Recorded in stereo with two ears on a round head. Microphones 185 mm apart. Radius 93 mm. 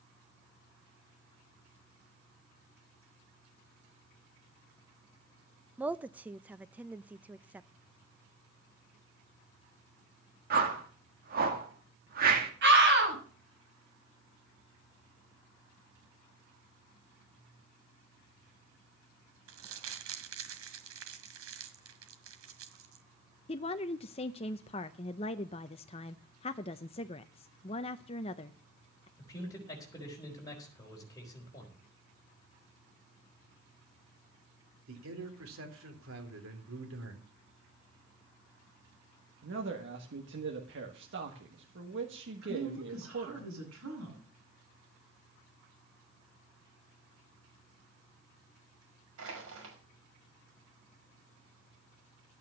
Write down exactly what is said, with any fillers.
Multitudes have a tendency to accept He'd wandered into Saint James Park and had lighted by this time half a dozen cigarettes, one after another. The putative expedition into Mexico was a case in point. The inner perception clouded and grew dark. Another asked me to knit a pair of stockings, for which she gave me a as quarter. Hard as a drum.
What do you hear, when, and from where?
5.8 s a woman speaking: 10° right (ahead or behind), 0.5 m
10.5 s a whoosh: 45° right (ahead or behind), 2 m
12.6 s a scream: 55° right (ahead or behind), 7.5 m
19.5 s crumpling: 70° right (ahead or behind), 1.7 m
23.5 s a woman speaking: 30° left (ahead or behind), 0.5 m
29.2 s a man speaking: 15° left (ahead or behind), 4.5 m
34.9 s a man speaking: 70° right (ahead or behind), 3.5 m
39.4 s a man speaking: 60° right (ahead or behind), 1.5 m
42.4 s a woman speaking: 75° right (ahead or behind), 9.5 m
49.2 s crushing: 80° right, 6.5 m